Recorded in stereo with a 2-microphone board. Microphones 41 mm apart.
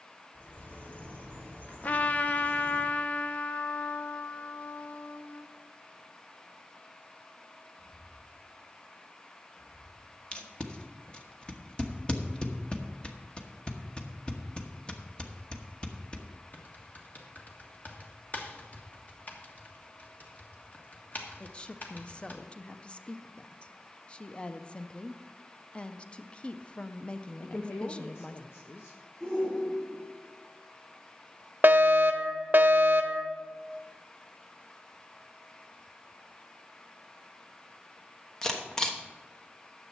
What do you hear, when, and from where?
0.3 s a bird: 45° left (ahead or behind), 2.5 m
1.8 s a trumpet: 35° left (ahead or behind), 0.6 m
7.8 s footsteps: 30° left (ahead or behind), 1.8 m; by 10.3 s 20° left (ahead or behind), 2.5 m
10.3 s tape being pulled: 25° left (ahead or behind), 1.0 m
16.5 s typing on a keyboard: 40° left (ahead or behind), 1.5 m
21.4 s a woman speaking: 25° left (ahead or behind), 0.6 m
27.4 s a woman speaking: 70° left (ahead or behind), 0.8 m
29.2 s a shout: 15° left (ahead or behind), 4.5 m
31.6 s a fire alarm: 45° right (ahead or behind), 0.8 m
38.4 s a camera shutter: 15° left (ahead or behind), 1.2 m